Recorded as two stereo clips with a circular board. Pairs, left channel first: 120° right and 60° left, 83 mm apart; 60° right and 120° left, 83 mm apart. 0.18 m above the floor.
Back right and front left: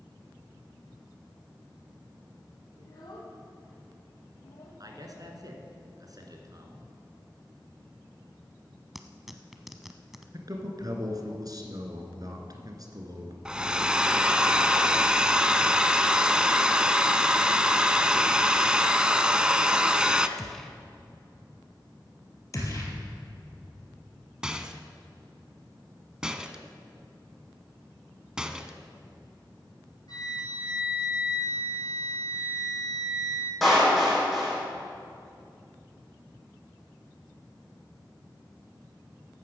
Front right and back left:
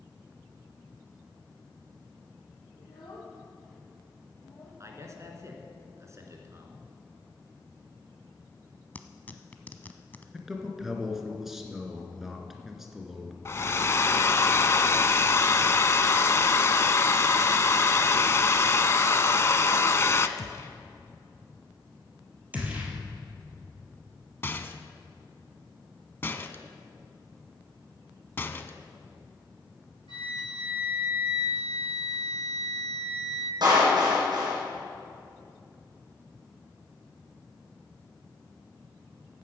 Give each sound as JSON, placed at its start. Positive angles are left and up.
{"t": 2.8, "sound": "a child speaking", "azimuth_deg": -85, "distance_m": 3.5}
{"t": 4.8, "sound": "a man speaking", "azimuth_deg": 80, "distance_m": 2.0}
{"t": 8.9, "sound": "tearing paper", "azimuth_deg": -20, "distance_m": 0.9}
{"t": 10.3, "sound": "a man speaking", "azimuth_deg": 35, "distance_m": 2.0}
{"t": 13.4, "sound": "a hair dryer", "azimuth_deg": -15, "distance_m": 0.5}
{"t": 20.4, "sound": "a gunshot", "azimuth_deg": -30, "distance_m": 1.1}
{"t": 22.5, "sound": "a gunshot", "azimuth_deg": -165, "distance_m": 3.0}
{"t": 24.4, "sound": "a rattle", "azimuth_deg": -15, "distance_m": 0.7}
{"t": 30.1, "sound": "a flute", "azimuth_deg": -80, "distance_m": 1.0}
{"t": 33.6, "sound": "a clap", "azimuth_deg": 150, "distance_m": 5.5}